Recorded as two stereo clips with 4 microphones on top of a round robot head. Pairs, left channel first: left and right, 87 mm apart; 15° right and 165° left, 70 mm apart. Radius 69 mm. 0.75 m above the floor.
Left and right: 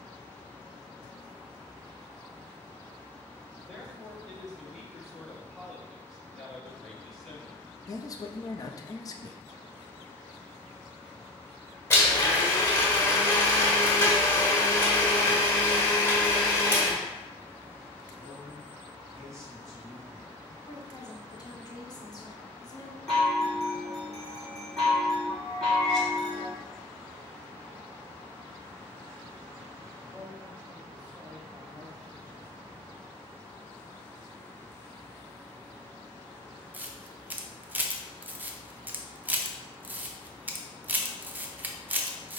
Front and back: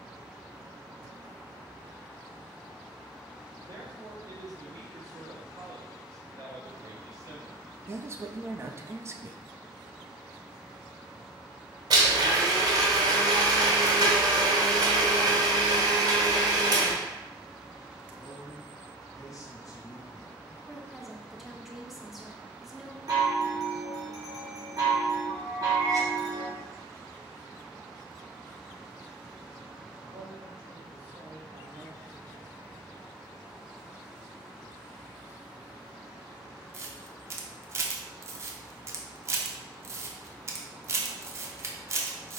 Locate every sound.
3.6 s a man speaking: straight behind, 1.6 m
7.9 s a man speaking: 125° left, 0.6 m
11.9 s a blender: 155° left, 1.3 m
18.2 s a man speaking: 5° left, 1.6 m
20.7 s a woman speaking: 80° left, 1.1 m
23.1 s a chime: 170° left, 1.7 m
30.0 s a man speaking: 165° right, 2 m
36.7 s a camera shutter: 155° right, 0.7 m